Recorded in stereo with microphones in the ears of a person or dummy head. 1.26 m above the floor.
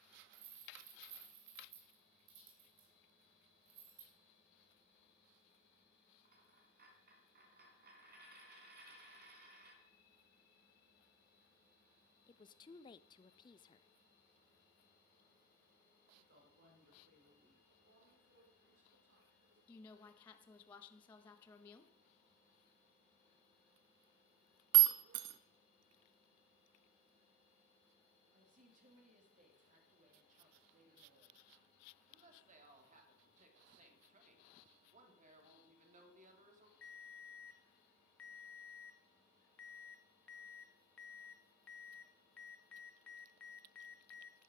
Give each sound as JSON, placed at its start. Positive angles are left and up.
{"t": 0.3, "sound": "keys jangling", "side_deg": -75, "distance_m": 2.5}
{"t": 6.2, "sound": "a dropped coin", "side_deg": -55, "distance_m": 3.5}
{"t": 12.3, "sound": "a woman speaking", "side_deg": 25, "distance_m": 0.5}
{"t": 16.1, "sound": "a woman speaking", "side_deg": -60, "distance_m": 4.0}
{"t": 17.7, "sound": "a woman speaking", "side_deg": -85, "distance_m": 6.0}
{"t": 19.7, "sound": "a woman speaking", "side_deg": 30, "distance_m": 1.7}
{"t": 24.7, "sound": "breaking glass", "side_deg": -55, "distance_m": 0.7}
{"t": 28.3, "sound": "a woman speaking", "side_deg": -40, "distance_m": 3.0}
{"t": 32.1, "sound": "a woman speaking", "side_deg": -40, "distance_m": 3.0}
{"t": 36.8, "sound": "a ringtone", "side_deg": 0, "distance_m": 0.6}